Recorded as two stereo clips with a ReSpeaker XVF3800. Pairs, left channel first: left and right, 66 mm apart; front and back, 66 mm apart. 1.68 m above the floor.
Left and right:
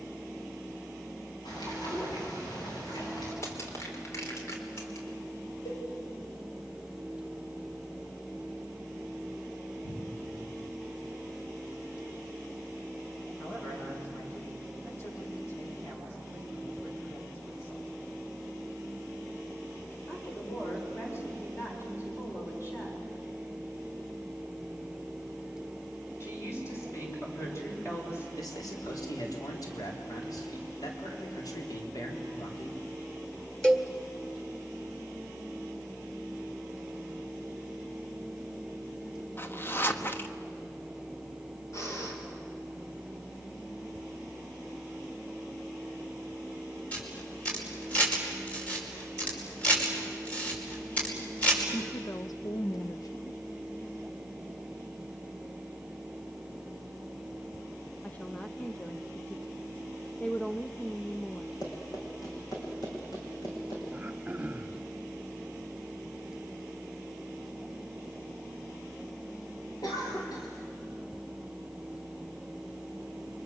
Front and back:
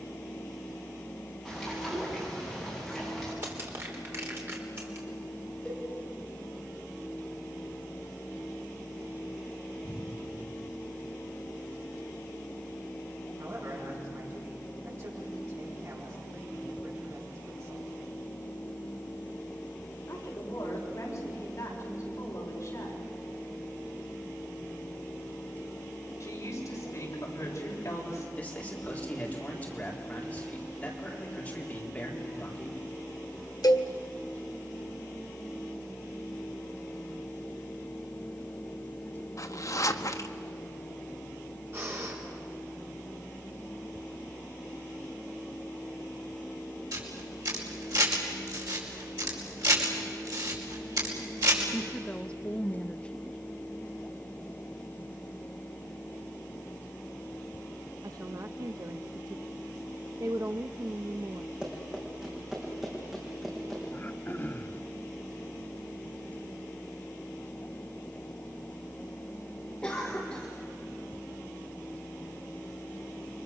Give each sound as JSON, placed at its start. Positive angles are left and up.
{"t": 1.4, "sound": "a bird", "azimuth_deg": 90, "distance_m": 10.0}
{"t": 3.4, "sound": "crushing", "azimuth_deg": 130, "distance_m": 4.0}
{"t": 5.7, "sound": "a cowbell", "azimuth_deg": 80, "distance_m": 8.0}
{"t": 9.8, "sound": "a cupboard door", "azimuth_deg": 70, "distance_m": 5.5}
{"t": 13.4, "sound": "a man speaking", "azimuth_deg": 140, "distance_m": 10.0}
{"t": 20.1, "sound": "a woman speaking", "azimuth_deg": 45, "distance_m": 7.5}
{"t": 26.2, "sound": "a woman speaking", "azimuth_deg": 45, "distance_m": 7.5}
{"t": 28.4, "sound": "a man speaking", "azimuth_deg": 70, "distance_m": 4.0}
{"t": 33.6, "sound": "a cowbell", "azimuth_deg": 10, "distance_m": 1.8}
{"t": 39.4, "sound": "a zipper", "azimuth_deg": 35, "distance_m": 1.2}
{"t": 41.7, "sound": "breathing", "azimuth_deg": 130, "distance_m": 4.5}
{"t": 46.9, "sound": "a camera shutter", "azimuth_deg": 155, "distance_m": 5.0}
{"t": 51.7, "sound": "a woman speaking", "azimuth_deg": 75, "distance_m": 0.6}
{"t": 58.0, "sound": "a woman speaking", "azimuth_deg": 160, "distance_m": 0.7}
{"t": 61.6, "sound": "running footsteps", "azimuth_deg": 105, "distance_m": 5.0}
{"t": 63.9, "sound": "throat clearing", "azimuth_deg": -30, "distance_m": 1.4}
{"t": 69.8, "sound": "a cough", "azimuth_deg": 80, "distance_m": 3.0}